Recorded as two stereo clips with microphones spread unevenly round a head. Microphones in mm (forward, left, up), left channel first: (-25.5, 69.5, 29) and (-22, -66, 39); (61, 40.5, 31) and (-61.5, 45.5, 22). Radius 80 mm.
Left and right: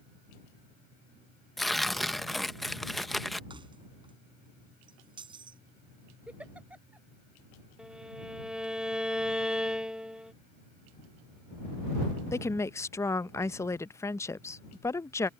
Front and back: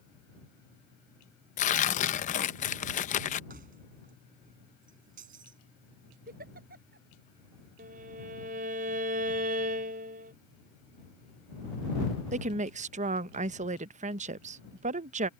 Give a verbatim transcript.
They can make strong, isolated friendships, but object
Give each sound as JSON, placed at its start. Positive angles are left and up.
{"t": 1.6, "sound": "tearing paper", "azimuth_deg": 5}
{"t": 3.5, "sound": "keys jangling", "azimuth_deg": -145}
{"t": 6.3, "sound": "a giggle", "azimuth_deg": -170}
{"t": 7.8, "sound": "a violin", "azimuth_deg": -175}
{"t": 12.3, "sound": "a woman speaking", "azimuth_deg": 160}